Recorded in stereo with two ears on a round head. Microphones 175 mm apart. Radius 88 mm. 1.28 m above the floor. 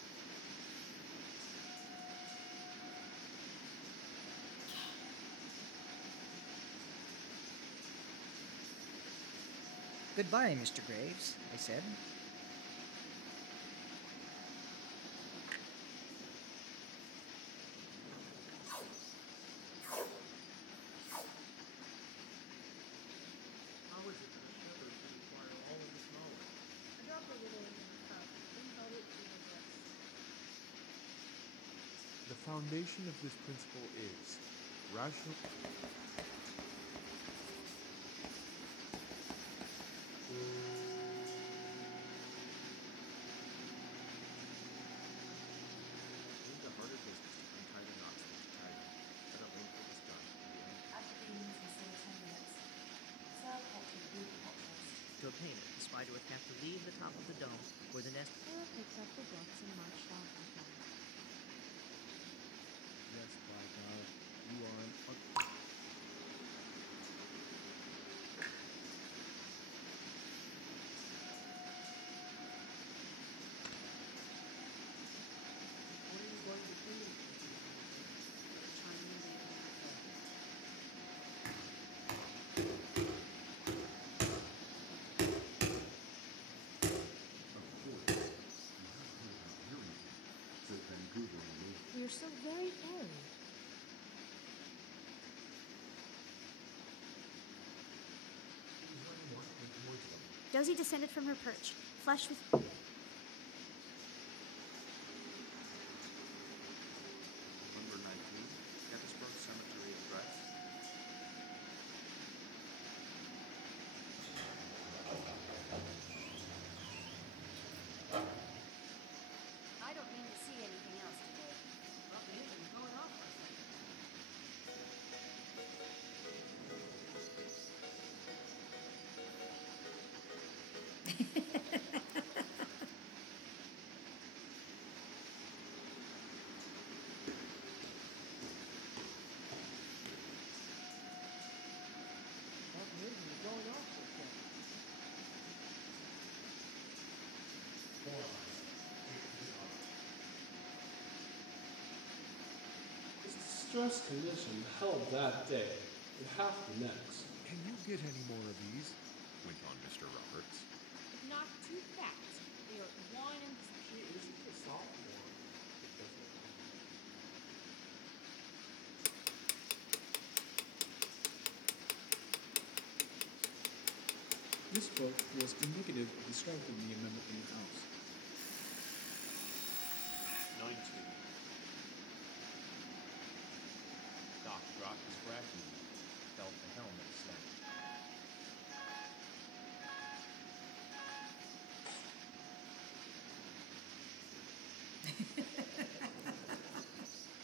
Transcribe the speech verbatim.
Goodbye, Mister Graves, I said. How is it that a shepherd can acquire all of this knowledge? A drop of it in the cup, then held it to his breast. The foundation of this principle is rational... To obtain it, the spider would have to leave the top of the dome where the nest picked up the books and marched off with them. Yes, by God, you are an ugly... What are you going to do? Trying to leave. You're so very airy. Dozy descended from her perch, flushed with... Number nineteen, Gettysburg Cemetery Express. I don't mean to see anything else today. Well, the engine's going off for a second. Well, the engine's going off for a second. Four lines. Stress condition held that day and half the next. Can you get any more of these? Went on Mister Roberts. But not too fast. They are one and she isn't a sophomore. This book was indicative of the strength of the amendment in the House. nineteen. Doc dropped his bracky, felt the helmet snap.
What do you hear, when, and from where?
4.7 s whispering: 75° left (ahead or behind), 2 m
10.2 s a man speaking: 50° right (ahead or behind), 0.5 m
15.5 s a clunk: 65° right (ahead or behind), 1.2 m
18.7 s tape being pulled: 10° left (ahead or behind), 2.5 m
23.9 s a man speaking: 85° left, 1.3 m
27.0 s a woman speaking: 40° left (ahead or behind), 1.5 m
32.3 s a man speaking: 15° left (ahead or behind), 0.9 m
35.4 s writing: 5° right (ahead or behind), 3 m
40.3 s a piano: 25° left (ahead or behind), 8.5 m
46.4 s a man speaking: 70° left (ahead or behind), 1.3 m
50.9 s a woman speaking: 10° right (ahead or behind), 7 m
55.2 s a man speaking: 60° left (ahead or behind), 0.6 m
58.5 s a woman speaking: 25° right (ahead or behind), 0.8 m
63.1 s a man speaking: 60° left (ahead or behind), 0.5 m
65.3 s dripping: 15° right (ahead or behind), 1.3 m
68.4 s a clunk: 10° right (ahead or behind), 4 m
73.7 s snoring: 25° left (ahead or behind), 1.9 m
76.1 s a woman speaking: 60° left (ahead or behind), 2.5 m
81.5 s knocking: 65° right (ahead or behind), 7.5 m
87.5 s a man speaking: 65° right (ahead or behind), 2 m
91.9 s a woman speaking: 20° left (ahead or behind), 0.9 m
98.8 s a man speaking: 80° right, 6 m
100.5 s a woman speaking: 70° left (ahead or behind), 0.5 m
102.5 s knocking: 10° left (ahead or behind), 0.5 m
107.6 s a man speaking: 75° right (ahead or behind), 2.5 m
114.2 s a sliding door: 30° right (ahead or behind), 2 m
119.8 s a woman speaking: centre (ahead or behind), 2.5 m
122.1 s a man speaking: 80° right, 2.5 m
124.7 s a ringtone: 60° left (ahead or behind), 3.5 m
131.1 s a giggle: 45° left (ahead or behind), 1.5 m
137.3 s footsteps: 50° right (ahead or behind), 3.5 m; by 140.4 s 30° right (ahead or behind), 5 m
142.7 s a man speaking: 40° right (ahead or behind), 1.8 m
148.0 s a man speaking: 10° right (ahead or behind), 8 m
153.2 s a man speaking: 30° right (ahead or behind), 4.5 m
157.4 s a man speaking: 50° left (ahead or behind), 0.6 m
161.1 s a woman speaking: 30° left (ahead or behind), 1.6 m
163.8 s a woman speaking: 45° left (ahead or behind), 4.5 m
169.1 s ticking: 45° left (ahead or behind), 0.7 m
174.7 s a man speaking: 40° left (ahead or behind), 2 m
178.4 s an alarm clock: 5° left (ahead or behind), 5.5 m
180.6 s a man speaking: 30° left (ahead or behind), 1.3 m
184.4 s a man speaking: 5° left (ahead or behind), 2.5 m
187.6 s an alarm: 80° right, 4.5 m
191.8 s tearing paper: 25° left (ahead or behind), 2.5 m
195.0 s a giggle: 55° right (ahead or behind), 2 m